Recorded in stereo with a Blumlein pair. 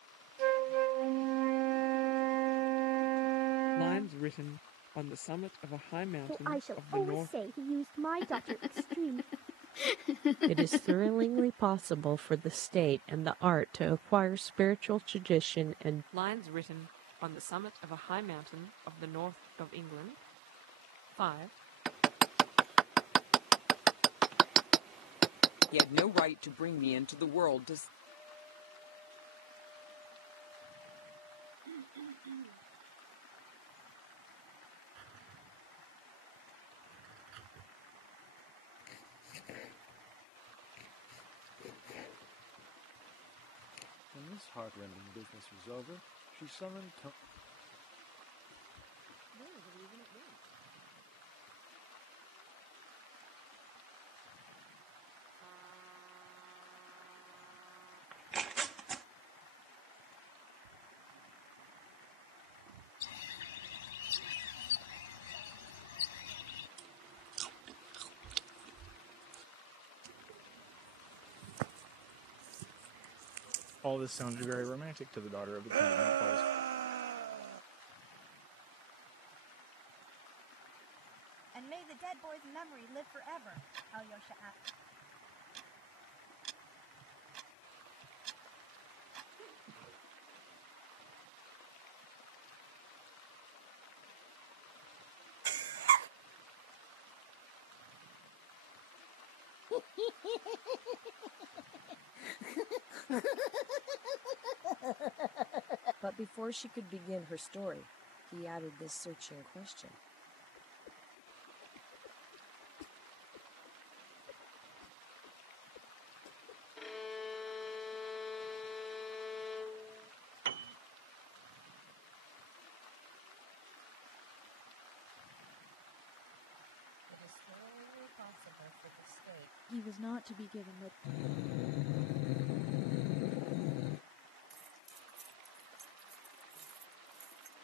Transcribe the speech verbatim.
Lines written on the summit of a high mountain oh, I shall of the always north. Say he used my daughter extremely. It is thrillingly possible for the state and the art to acquire spiritual tradition and lines written on the summit of a high mountain of the north of England. Five. He had no right to bring me into the world to... When this heart-rending business was over, she summoned Tony. All this sounded very romantic to the daughter of the king of Naples. And may the dead boy's memory live forever, Alyosha asked. But before she could begin her story, he added this searching question. He was not to be given lip.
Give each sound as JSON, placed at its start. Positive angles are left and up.
{"t": 0.4, "sound": "a flute", "azimuth_deg": -40}
{"t": 3.8, "sound": "a woman speaking", "azimuth_deg": 40}
{"t": 6.3, "sound": "a woman speaking", "azimuth_deg": -15}
{"t": 8.2, "sound": "laughter", "azimuth_deg": 25}
{"t": 10.5, "sound": "a woman speaking", "azimuth_deg": -30}
{"t": 16.1, "sound": "a woman speaking", "azimuth_deg": -50}
{"t": 21.9, "sound": "hammering", "azimuth_deg": -20}
{"t": 25.7, "sound": "a woman speaking", "azimuth_deg": 60}
{"t": 28.0, "sound": "a trumpet", "azimuth_deg": 15}
{"t": 31.6, "sound": "throat clearing", "azimuth_deg": -65}
{"t": 35.0, "sound": "a drawer", "azimuth_deg": -35}
{"t": 38.8, "sound": "chopping", "azimuth_deg": 40}
{"t": 44.1, "sound": "a man speaking", "azimuth_deg": 10}
{"t": 47.2, "sound": "a cough", "azimuth_deg": 55}
{"t": 49.3, "sound": "a woman speaking", "azimuth_deg": -20}
{"t": 55.4, "sound": "a trumpet", "azimuth_deg": -30}
{"t": 58.1, "sound": "tearing paper", "azimuth_deg": -20}
{"t": 60.6, "sound": "writing", "azimuth_deg": -60}
{"t": 63.0, "sound": "a bird", "azimuth_deg": 60}
{"t": 66.8, "sound": "chewing", "azimuth_deg": -30}
{"t": 70.0, "sound": "crushing", "azimuth_deg": -50}
{"t": 73.8, "sound": "a man speaking", "azimuth_deg": -15}
{"t": 75.7, "sound": "a shout", "azimuth_deg": -65}
{"t": 81.5, "sound": "a woman speaking", "azimuth_deg": -15}
{"t": 83.5, "sound": "ticking", "azimuth_deg": -30}
{"t": 89.4, "sound": "a sneeze", "azimuth_deg": -35}
{"t": 95.5, "sound": "breathing", "azimuth_deg": -65}
{"t": 99.7, "sound": "laughter", "azimuth_deg": 40}
{"t": 106.0, "sound": "a woman speaking", "azimuth_deg": 5}
{"t": 110.5, "sound": "a whoosh", "azimuth_deg": 50}
{"t": 116.8, "sound": "a violin", "azimuth_deg": 15}
{"t": 120.5, "sound": "a piano", "azimuth_deg": -65}
{"t": 127.1, "sound": "a woman speaking", "azimuth_deg": -65}
{"t": 129.7, "sound": "a woman speaking", "azimuth_deg": 15}
{"t": 131.0, "sound": "breathing", "azimuth_deg": 45}
{"t": 134.5, "sound": "keys jangling", "azimuth_deg": -20}